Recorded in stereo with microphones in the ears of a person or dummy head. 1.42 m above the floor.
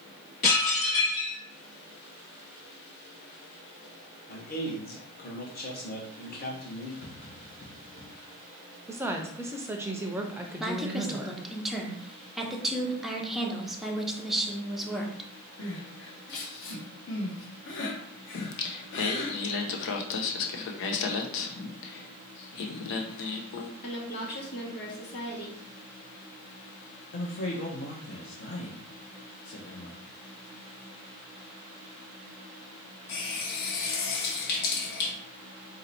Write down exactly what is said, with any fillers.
And aids Colonel Chestnut and Captain Lee. Besides, this is such easy work I could do in Monte Cristo looked in turn at the two iron handles by which the machine was worked. Nej, jag gillar inte att prata så jag ska sjunga istället. Himlen är o... An obnoxious member of society. I'm afraid old Martha is dying, said Emma.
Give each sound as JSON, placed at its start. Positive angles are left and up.
{"t": 0.4, "sound": "dishes clattering", "side_deg": 40, "distance_m": 2.5}
{"t": 4.3, "sound": "a man speaking", "side_deg": 45, "distance_m": 1.1}
{"t": 7.0, "sound": "tapping", "side_deg": 45, "distance_m": 2.5}
{"t": 8.9, "sound": "a woman speaking", "side_deg": -15, "distance_m": 0.6}
{"t": 10.6, "sound": "a woman speaking", "side_deg": 0, "distance_m": 0.9}
{"t": 15.6, "sound": "crying", "side_deg": 60, "distance_m": 1.0}
{"t": 18.3, "sound": "singing", "side_deg": 70, "distance_m": 0.6}
{"t": 23.8, "sound": "a woman speaking", "side_deg": 55, "distance_m": 1.6}
{"t": 27.1, "sound": "a man speaking", "side_deg": 55, "distance_m": 0.8}
{"t": 33.1, "sound": "a running tap", "side_deg": 60, "distance_m": 1.3}